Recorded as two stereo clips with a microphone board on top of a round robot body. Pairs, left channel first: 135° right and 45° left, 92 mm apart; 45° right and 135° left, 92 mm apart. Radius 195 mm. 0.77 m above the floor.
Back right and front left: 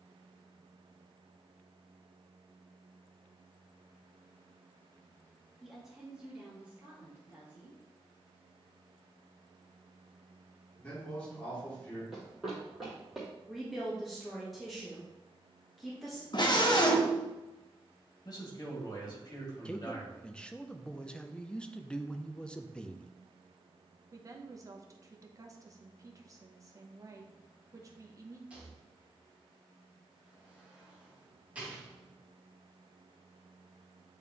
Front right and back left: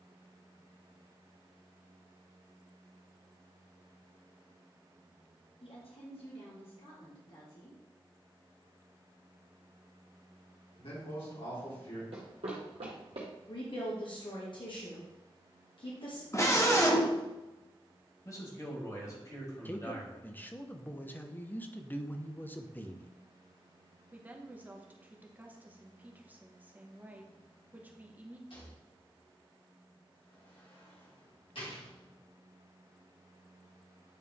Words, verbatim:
He attends you down in Scotland, does he? And then most awful fear. Rebuild destroyed tissue. Keep this. Missus Gilroy has appeared from Keep the diary. And show the boys how you used to do when you was a baby. We then resolved to treat Augustus and Peterson the same way, which we immediately.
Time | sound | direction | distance
5.6 | a woman speaking | 45° right | 1.4 m
10.8 | a man speaking | 60° right | 3 m
12.1 | running footsteps | 130° left | 1.0 m
13.5 | a woman speaking | 45° right | 1.4 m
16.3 | a scream | 100° right | 1.6 m
18.2 | a man speaking | 90° right | 2 m
19.6 | a man speaking | 75° right | 0.9 m
24.1 | a woman speaking | 75° left | 1.2 m
28.5 | a rattle | 30° right | 2 m